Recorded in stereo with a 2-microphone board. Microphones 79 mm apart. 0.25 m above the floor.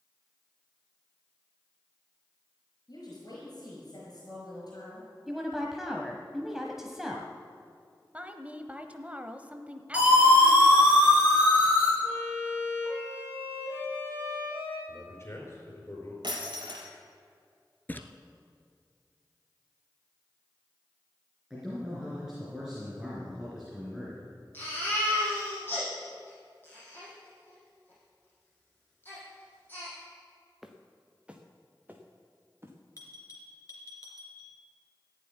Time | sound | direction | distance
2.9 | a woman speaking | 55° left (ahead or behind) | 5 m
5.3 | a woman speaking | 5° right (ahead or behind) | 1.2 m
8.1 | a woman speaking | 20° right (ahead or behind) | 0.9 m
9.9 | a siren | 10° right (ahead or behind) | 7 m
12.0 | a violin | 20° right (ahead or behind) | 6 m
14.9 | a man speaking | 35° left (ahead or behind) | 4.5 m
16.2 | breaking glass | 70° right (ahead or behind) | 3 m
17.9 | a splash | 25° left (ahead or behind) | 0.9 m
21.5 | a man speaking | 5° right (ahead or behind) | 3.5 m
24.5 | a baby crying | 25° left (ahead or behind) | 7 m
30.6 | footsteps | 5° right (ahead or behind) | 1.6 m
33.0 | a bell | 45° left (ahead or behind) | 3 m